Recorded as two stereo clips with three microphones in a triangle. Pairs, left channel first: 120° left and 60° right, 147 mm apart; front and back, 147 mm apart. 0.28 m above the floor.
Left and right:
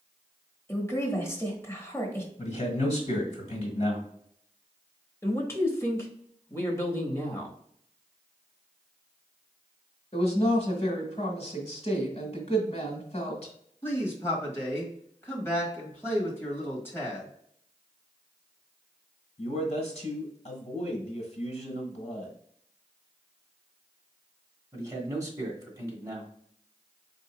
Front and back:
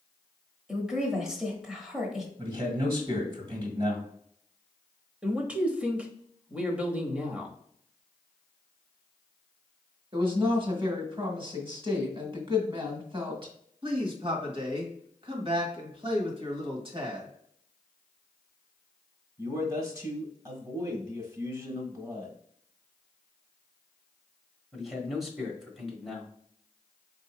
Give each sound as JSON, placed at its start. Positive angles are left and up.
{"t": 0.7, "sound": "a woman speaking", "azimuth_deg": 105, "distance_m": 1.2}
{"t": 2.4, "sound": "a man speaking", "azimuth_deg": 145, "distance_m": 2.0}
{"t": 5.2, "sound": "a man speaking", "azimuth_deg": 120, "distance_m": 0.9}
{"t": 10.1, "sound": "a woman speaking", "azimuth_deg": 140, "distance_m": 1.5}
{"t": 13.8, "sound": "a man speaking", "azimuth_deg": -175, "distance_m": 1.5}
{"t": 19.4, "sound": "a man speaking", "azimuth_deg": 125, "distance_m": 1.3}
{"t": 24.7, "sound": "a man speaking", "azimuth_deg": -90, "distance_m": 1.1}